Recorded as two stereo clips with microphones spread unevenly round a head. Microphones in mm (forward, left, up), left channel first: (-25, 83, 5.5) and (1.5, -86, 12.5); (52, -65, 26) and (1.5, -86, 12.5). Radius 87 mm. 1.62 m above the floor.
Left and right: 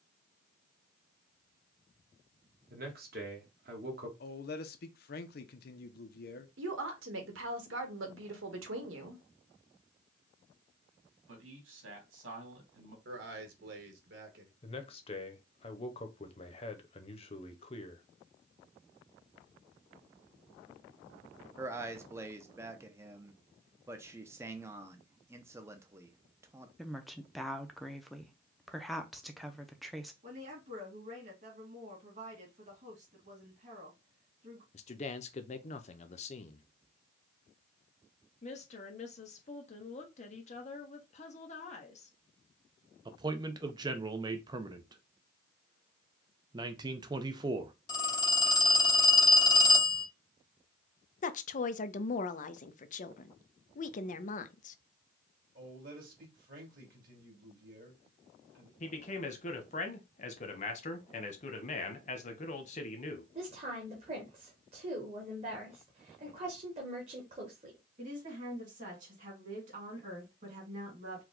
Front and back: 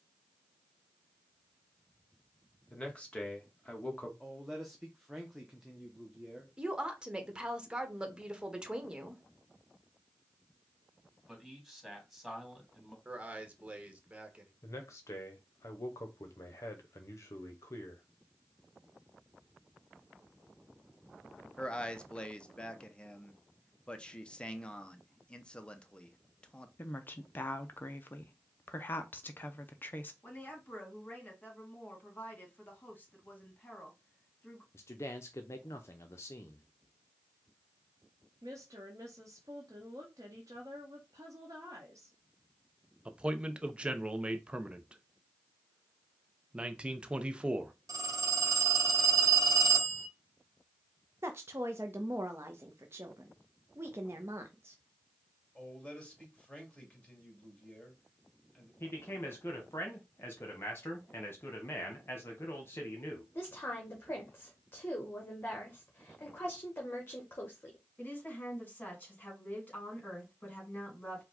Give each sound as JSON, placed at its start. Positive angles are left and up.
{"t": 2.7, "sound": "a man speaking", "azimuth_deg": -45, "distance_m": 1.3}
{"t": 4.2, "sound": "a man speaking", "azimuth_deg": 105, "distance_m": 0.6}
{"t": 6.6, "sound": "a woman speaking", "azimuth_deg": -80, "distance_m": 1.3}
{"t": 11.3, "sound": "a man speaking", "azimuth_deg": -65, "distance_m": 2.5}
{"t": 13.1, "sound": "a man speaking", "azimuth_deg": -85, "distance_m": 1.3}
{"t": 14.6, "sound": "a man speaking", "azimuth_deg": 45, "distance_m": 0.7}
{"t": 21.6, "sound": "a man speaking", "azimuth_deg": -15, "distance_m": 0.5}
{"t": 26.8, "sound": "a woman speaking", "azimuth_deg": 5, "distance_m": 0.5}
{"t": 30.2, "sound": "a woman speaking", "azimuth_deg": -30, "distance_m": 2.0}
{"t": 34.7, "sound": "a man speaking", "azimuth_deg": 50, "distance_m": 0.5}
{"t": 38.4, "sound": "a woman speaking", "azimuth_deg": 150, "distance_m": 1.2}
{"t": 43.0, "sound": "a man speaking", "azimuth_deg": -80, "distance_m": 0.6}
{"t": 47.9, "sound": "a phone ringing", "azimuth_deg": 160, "distance_m": 1.3}
{"t": 51.2, "sound": "a woman speaking", "azimuth_deg": 145, "distance_m": 0.5}
{"t": 55.5, "sound": "a man speaking", "azimuth_deg": -45, "distance_m": 2.5}
{"t": 58.8, "sound": "a man speaking", "azimuth_deg": 55, "distance_m": 0.9}
{"t": 63.4, "sound": "a woman speaking", "azimuth_deg": -25, "distance_m": 1.2}
{"t": 68.0, "sound": "a woman speaking", "azimuth_deg": -35, "distance_m": 2.5}